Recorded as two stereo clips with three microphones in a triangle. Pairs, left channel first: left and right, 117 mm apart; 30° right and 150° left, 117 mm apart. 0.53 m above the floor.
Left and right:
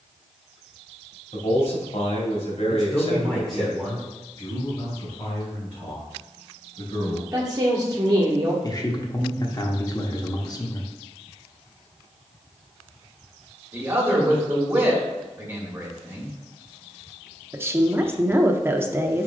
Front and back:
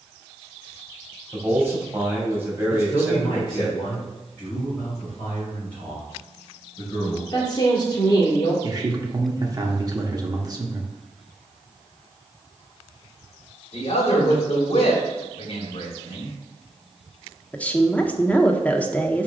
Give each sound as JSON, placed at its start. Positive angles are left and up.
{"t": 1.3, "sound": "a man speaking", "azimuth_deg": 80, "distance_m": 2.5}
{"t": 2.7, "sound": "a man speaking", "azimuth_deg": 5, "distance_m": 1.4}
{"t": 4.4, "sound": "a man speaking", "azimuth_deg": 45, "distance_m": 2.5}
{"t": 7.3, "sound": "a woman speaking", "azimuth_deg": -55, "distance_m": 1.4}
{"t": 8.6, "sound": "a man speaking", "azimuth_deg": 120, "distance_m": 0.9}
{"t": 13.7, "sound": "a man speaking", "azimuth_deg": -20, "distance_m": 2.0}
{"t": 17.5, "sound": "a woman speaking", "azimuth_deg": -80, "distance_m": 0.6}